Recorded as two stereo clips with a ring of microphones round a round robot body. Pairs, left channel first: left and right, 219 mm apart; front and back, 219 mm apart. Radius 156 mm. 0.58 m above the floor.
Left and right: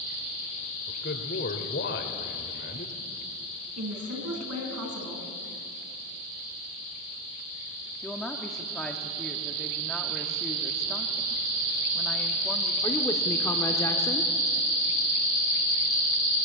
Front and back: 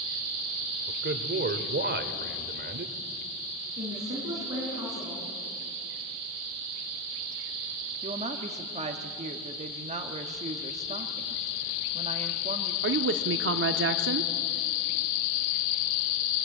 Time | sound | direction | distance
0.9 | a man speaking | 145° left | 1.7 m
3.8 | a woman speaking | 100° right | 5.5 m
8.0 | a woman speaking | 175° left | 1.1 m
12.8 | a woman speaking | 165° left | 1.0 m